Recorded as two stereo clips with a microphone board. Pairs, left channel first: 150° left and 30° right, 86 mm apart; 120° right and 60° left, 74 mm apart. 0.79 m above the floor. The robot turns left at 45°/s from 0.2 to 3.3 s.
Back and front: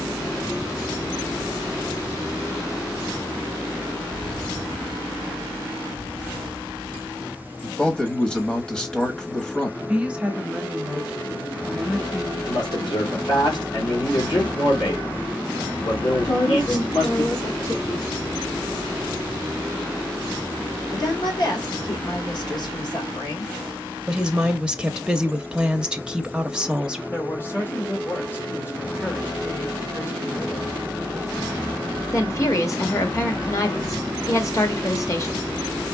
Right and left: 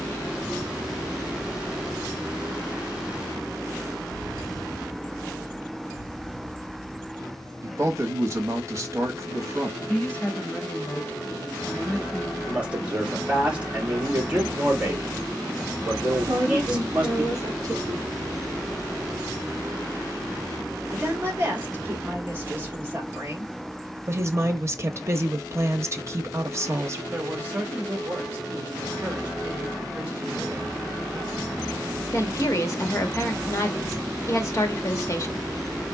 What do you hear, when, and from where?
4.1 s an explosion: 80° left, 0.7 m
7.6 s a man speaking: 75° left, 1.1 m
9.8 s a woman speaking: 85° right, 1.0 m
12.5 s a man speaking: 130° left, 2.5 m
16.2 s a woman speaking: 100° left, 2.5 m
20.9 s a woman speaking: 120° left, 1.7 m
24.1 s a woman speaking: 45° left, 0.8 m
27.1 s a man speaking: 105° left, 1.2 m
32.1 s a woman speaking: 165° right, 1.3 m